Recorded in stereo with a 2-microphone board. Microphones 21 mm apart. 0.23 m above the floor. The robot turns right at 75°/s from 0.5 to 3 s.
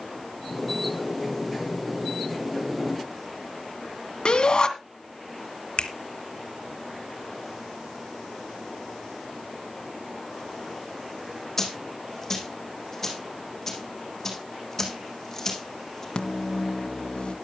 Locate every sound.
4.2 s a shout: 45° left (ahead or behind), 2 m
5.8 s a finger snap: 55° left (ahead or behind), 2.5 m
11.6 s a dropped coin: 15° left (ahead or behind), 3 m
16.1 s a microwave: 55° left (ahead or behind), 1.7 m